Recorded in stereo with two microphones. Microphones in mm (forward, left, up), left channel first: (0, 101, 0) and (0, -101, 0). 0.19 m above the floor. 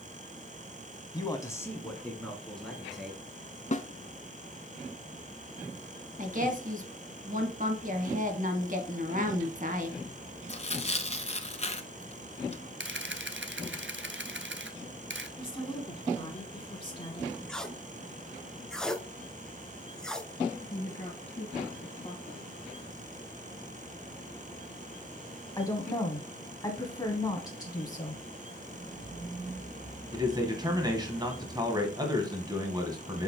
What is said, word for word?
You ought to see what big mouthfuls I can take. I guess you won't bump your head and I'm getting around inside. Just a little bit of body before starting. And you drop two drops of bottle. I don't know. I prefer not to do so. It is a determination not to tolerate others in doing what is permitted.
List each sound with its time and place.
1.1 s a man speaking: 20° left (ahead or behind), 1.1 m; by 3.2 s centre (ahead or behind), 3 m
3.7 s a snare drum: 35° left (ahead or behind), 0.6 m
6.2 s a woman speaking: 40° right (ahead or behind), 1.5 m
10.5 s tearing paper: 30° left (ahead or behind), 0.7 m
12.8 s a camera shutter: 70° right (ahead or behind), 0.8 m
15.4 s a woman speaking: 25° left (ahead or behind), 1.5 m
17.5 s tape being pulled: 5° left (ahead or behind), 0.6 m
20.7 s a woman speaking: 30° left (ahead or behind), 1.4 m
25.6 s a woman speaking: 20° left (ahead or behind), 1.3 m
30.1 s a man speaking: 20° right (ahead or behind), 1.5 m